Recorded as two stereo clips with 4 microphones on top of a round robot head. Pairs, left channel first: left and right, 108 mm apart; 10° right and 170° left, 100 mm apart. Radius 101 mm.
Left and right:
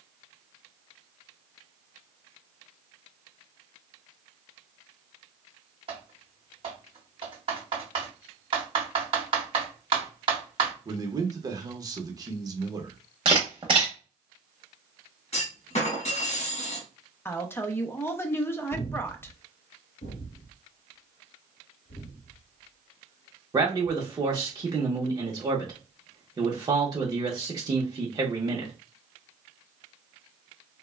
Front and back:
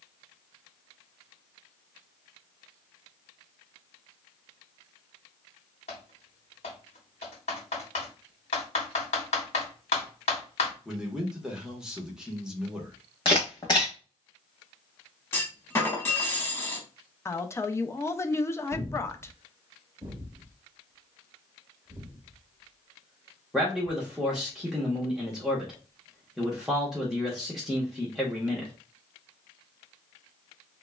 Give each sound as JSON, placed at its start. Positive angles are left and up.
{"t": 5.9, "sound": "typing on a keyboard", "azimuth_deg": -40, "distance_m": 0.9}
{"t": 10.8, "sound": "a man speaking", "azimuth_deg": -110, "distance_m": 0.9}
{"t": 13.2, "sound": "a camera shutter", "azimuth_deg": -55, "distance_m": 0.5}
{"t": 15.3, "sound": "a clunk", "azimuth_deg": 55, "distance_m": 1.0}
{"t": 17.2, "sound": "a woman speaking", "azimuth_deg": 35, "distance_m": 0.6}
{"t": 18.7, "sound": "breathing", "azimuth_deg": 100, "distance_m": 0.7}
{"t": 23.5, "sound": "a man speaking", "azimuth_deg": -110, "distance_m": 0.8}